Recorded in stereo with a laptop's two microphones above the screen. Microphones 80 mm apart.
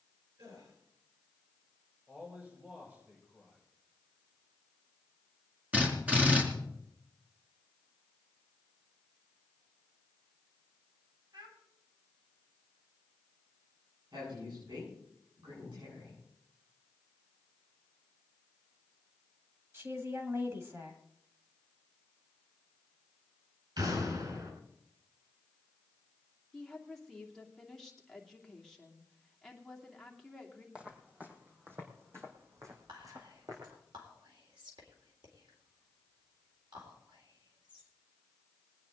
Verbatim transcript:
All is lost, they cried. She is a young lady, sir. He had received a finished education and was an accurate Greek. I'll always be with you. Always.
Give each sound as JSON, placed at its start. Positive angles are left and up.
{"t": 0.4, "sound": "a gasp", "side_deg": -70, "distance_m": 5.5}
{"t": 2.1, "sound": "a man speaking", "side_deg": -20, "distance_m": 3.5}
{"t": 5.7, "sound": "a drill", "side_deg": -20, "distance_m": 4.5}
{"t": 11.3, "sound": "a child speaking", "side_deg": -70, "distance_m": 4.5}
{"t": 14.1, "sound": "a woman speaking", "side_deg": -80, "distance_m": 8.5}
{"t": 19.7, "sound": "a woman speaking", "side_deg": -35, "distance_m": 1.9}
{"t": 23.8, "sound": "an explosion", "side_deg": -60, "distance_m": 4.5}
{"t": 26.5, "sound": "a woman speaking", "side_deg": 0, "distance_m": 2.5}
{"t": 30.8, "sound": "footsteps", "side_deg": -15, "distance_m": 3.0}
{"t": 32.9, "sound": "whispering", "side_deg": -75, "distance_m": 4.0}